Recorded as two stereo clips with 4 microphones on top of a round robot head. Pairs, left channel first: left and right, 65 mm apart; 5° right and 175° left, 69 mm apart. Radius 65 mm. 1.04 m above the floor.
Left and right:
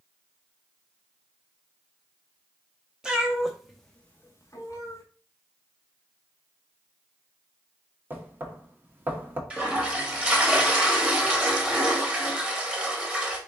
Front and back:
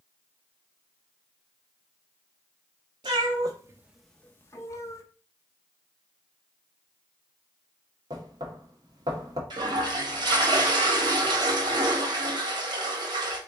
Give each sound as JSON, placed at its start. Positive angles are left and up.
{"t": 3.0, "sound": "a cat meowing", "azimuth_deg": -170, "distance_m": 0.8}
{"t": 8.1, "sound": "knocking", "azimuth_deg": -150, "distance_m": 1.2}
{"t": 9.5, "sound": "a toilet flushing", "azimuth_deg": -165, "distance_m": 1.6}